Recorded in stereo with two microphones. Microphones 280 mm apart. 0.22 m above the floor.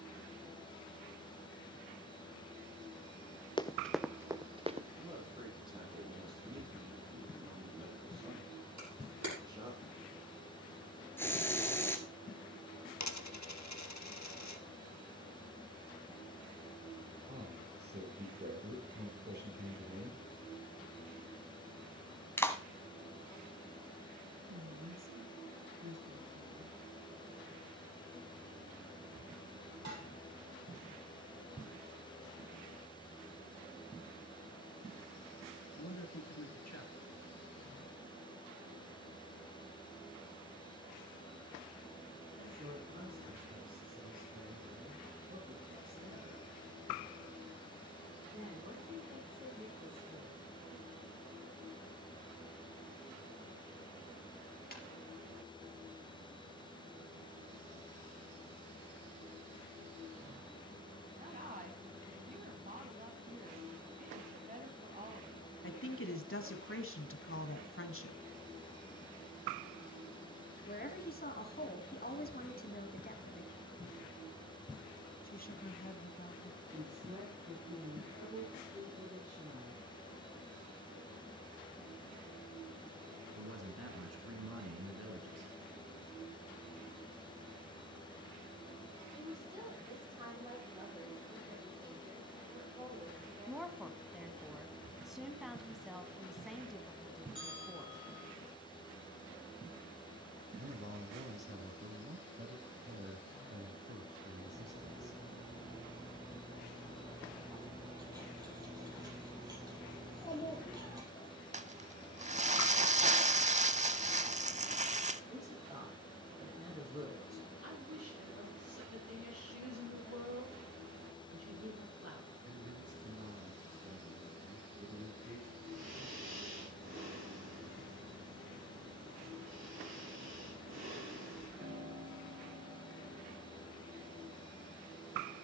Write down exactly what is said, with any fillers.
It is desecration to call that friendship. Wherever he saw a hole, he always wanted to know the depth of it. She shook her head without it. And slept for playing cold, sweet-little child. There wasn't that much free money in the villages. It was still at this time like lovers with their behavior were always together. Norfolk, therefore, soon found himself in the same difficulty as before. One of our boys, however, much better prepared than at first for resistance. Lucy thought, but it never would. I wish there wasn't such a thing as shoes in the world. And she gave her flower.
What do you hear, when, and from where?
3.6 s running footsteps: 15° left (ahead or behind), 0.5 m; by 4.8 s 25° right (ahead or behind), 1.0 m
5.0 s a man speaking: 15° right (ahead or behind), 7.5 m
8.8 s a camera shutter: 80° right, 7 m
11.2 s a hiss: 10° left (ahead or behind), 1.5 m
13.0 s a dropped coin: 80° left, 1.2 m
17.3 s a man speaking: 35° right (ahead or behind), 4 m
22.4 s a clap: 10° left (ahead or behind), 1.2 m
24.5 s a woman speaking: 65° right (ahead or behind), 3 m
29.8 s dishes clattering: 70° right (ahead or behind), 6 m
35.8 s a man speaking: 65° left (ahead or behind), 2 m
42.4 s a man speaking: 30° right (ahead or behind), 4 m
48.3 s a woman speaking: 20° right (ahead or behind), 9 m
54.7 s a ringtone: 35° left (ahead or behind), 4 m
61.2 s a woman speaking: 30° right (ahead or behind), 1.2 m
65.6 s a woman speaking: 50° left (ahead or behind), 1.5 m
70.7 s a woman speaking: 35° left (ahead or behind), 2 m
75.2 s a woman speaking: 30° left (ahead or behind), 1.3 m
76.7 s a woman speaking: 25° right (ahead or behind), 6 m
83.3 s a man speaking: 60° right (ahead or behind), 2.0 m
89.1 s a woman speaking: 15° right (ahead or behind), 7 m
93.5 s a woman speaking: centre (ahead or behind), 1.6 m
97.3 s a bell: 15° right (ahead or behind), 7.5 m
100.6 s a man speaking: 40° right (ahead or behind), 1.9 m
104.4 s cutlery clinking: 15° right (ahead or behind), 5 m
110.0 s a child speaking: 15° left (ahead or behind), 6 m
111.5 s crumpling: 25° right (ahead or behind), 0.5 m
115.3 s a man speaking: 10° right (ahead or behind), 9.5 m
117.6 s a woman speaking: 55° right (ahead or behind), 6.5 m
122.5 s a man speaking: 30° right (ahead or behind), 2 m
125.6 s breathing: 45° right (ahead or behind), 7.5 m
131.6 s a piano: 25° right (ahead or behind), 9 m